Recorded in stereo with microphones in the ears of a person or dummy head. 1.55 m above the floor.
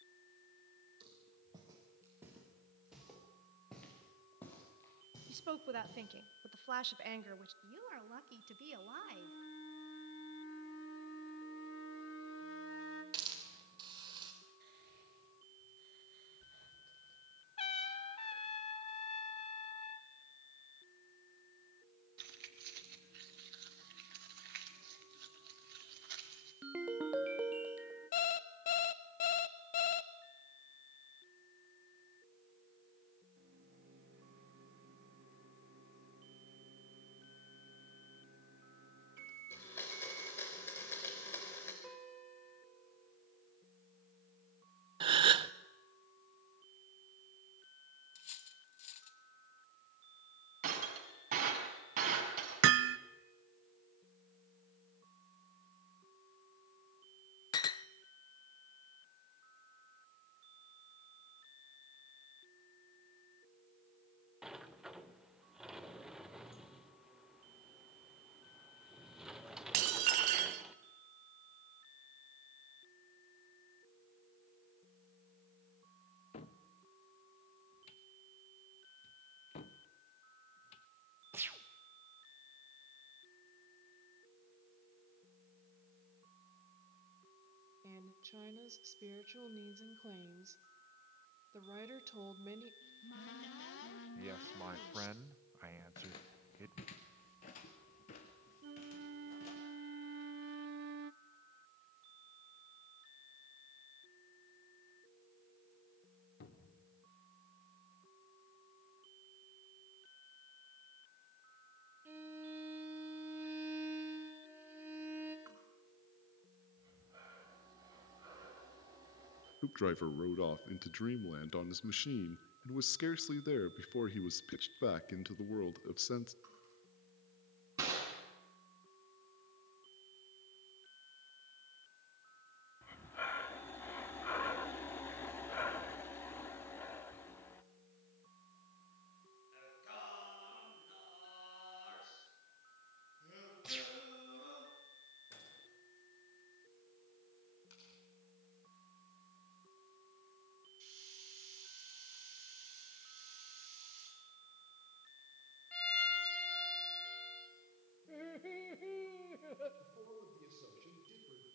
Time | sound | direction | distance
1.0 | footsteps | 30° right (ahead or behind) | 6.5 m
5.3 | a woman speaking | 60° right (ahead or behind) | 1.0 m
7.6 | a woman speaking | 50° right (ahead or behind) | 1.2 m
9.0 | a flute | 65° left (ahead or behind) | 3 m
13.1 | a hiss | 30° right (ahead or behind) | 4.5 m
14.6 | whispering | 60° right (ahead or behind) | 5 m
17.6 | a trumpet | 30° left (ahead or behind) | 1.1 m
22.2 | keys jangling | 60° right (ahead or behind) | 2.5 m
26.6 | a ringtone | 10° right (ahead or behind) | 0.9 m
28.1 | an alarm clock | 45° left (ahead or behind) | 0.8 m
33.4 | a microwave | 60° right (ahead or behind) | 2.5 m
39.5 | a blender | 15° left (ahead or behind) | 5.5 m
41.8 | a guitar | centre (ahead or behind) | 5 m
45.0 | a gasp | 30° right (ahead or behind) | 0.7 m
48.1 | cutlery clinking | 45° left (ahead or behind) | 1.2 m
50.6 | breaking glass | 50° right (ahead or behind) | 5 m
52.6 | hammering | 75° right (ahead or behind) | 0.9 m
57.5 | a clink | 30° left (ahead or behind) | 0.6 m
64.4 | a sliding door | centre (ahead or behind) | 1.4 m
69.7 | dishes clattering | 40° right (ahead or behind) | 0.7 m
76.3 | a cupboard door | 30° left (ahead or behind) | 0.8 m
81.3 | a gunshot | 15° right (ahead or behind) | 1.4 m
87.8 | a woman speaking | 20° right (ahead or behind) | 1.3 m
92.8 | a cupboard door | 70° left (ahead or behind) | 1.6 m
94.2 | a man speaking | 15° right (ahead or behind) | 0.6 m
95.8 | footsteps | 20° left (ahead or behind) | 1.6 m
98.6 | a flute | 60° right (ahead or behind) | 0.5 m
106.4 | a cupboard door | 55° left (ahead or behind) | 1.7 m
112.0 | a violin | 10° right (ahead or behind) | 3.5 m
115.5 | crushing | 15° right (ahead or behind) | 4 m
116.8 | breathing | 20° right (ahead or behind) | 6 m
119.6 | a man speaking | 70° left (ahead or behind) | 0.7 m
126.4 | crushing | 20° right (ahead or behind) | 8.5 m
132.8 | breathing | 15° left (ahead or behind) | 1.2 m
139.5 | singing | 55° left (ahead or behind) | 9.5 m
143.6 | a gunshot | 5° right (ahead or behind) | 5.5 m
145.3 | a microwave | 15° left (ahead or behind) | 5 m
147.7 | tearing paper | 70° left (ahead or behind) | 8.5 m
150.8 | a hiss | 45° right (ahead or behind) | 7 m
155.7 | a violin | 10° left (ahead or behind) | 4 m
158.1 | laughter | 5° left (ahead or behind) | 1.3 m
159.8 | a man speaking | 50° right (ahead or behind) | 6 m